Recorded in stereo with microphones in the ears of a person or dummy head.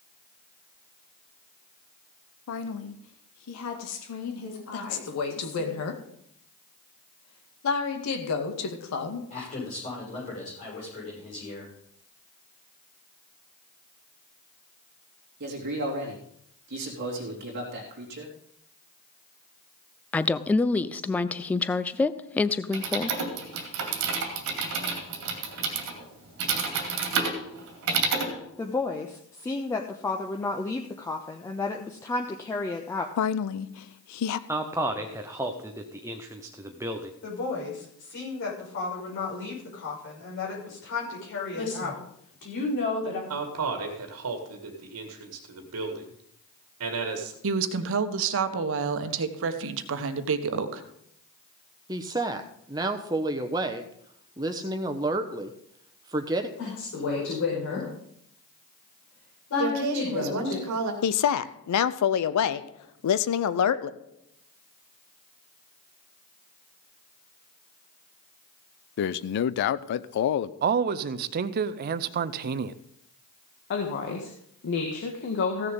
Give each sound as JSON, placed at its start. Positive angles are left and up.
{"t": 2.5, "sound": "a woman speaking", "side_deg": 75, "distance_m": 1.1}
{"t": 4.7, "sound": "a woman speaking", "side_deg": 85, "distance_m": 2.0}
{"t": 9.3, "sound": "a man speaking", "side_deg": 40, "distance_m": 7.0}
{"t": 15.4, "sound": "a man speaking", "side_deg": -40, "distance_m": 3.0}
{"t": 20.1, "sound": "a woman speaking", "side_deg": 5, "distance_m": 0.6}
{"t": 22.7, "sound": "typing on a keyboard", "side_deg": -70, "distance_m": 2.5}
{"t": 28.6, "sound": "a woman speaking", "side_deg": 15, "distance_m": 1.0}
{"t": 33.2, "sound": "a woman speaking", "side_deg": 80, "distance_m": 0.7}
{"t": 34.5, "sound": "a man speaking", "side_deg": -5, "distance_m": 0.8}
{"t": 37.2, "sound": "a woman speaking", "side_deg": 60, "distance_m": 6.0}
{"t": 41.5, "sound": "a woman speaking", "side_deg": 55, "distance_m": 5.0}
{"t": 43.3, "sound": "a man speaking", "side_deg": -80, "distance_m": 1.9}
{"t": 47.4, "sound": "a woman speaking", "side_deg": -75, "distance_m": 1.2}
{"t": 51.9, "sound": "a woman speaking", "side_deg": -25, "distance_m": 0.9}
{"t": 56.6, "sound": "a woman speaking", "side_deg": 65, "distance_m": 5.0}
{"t": 59.6, "sound": "a woman speaking", "side_deg": -70, "distance_m": 2.0}
{"t": 61.0, "sound": "a woman speaking", "side_deg": 80, "distance_m": 0.7}
{"t": 69.0, "sound": "a man speaking", "side_deg": 50, "distance_m": 0.5}
{"t": 70.6, "sound": "a man speaking", "side_deg": -55, "distance_m": 0.6}
{"t": 73.7, "sound": "a woman speaking", "side_deg": 60, "distance_m": 1.5}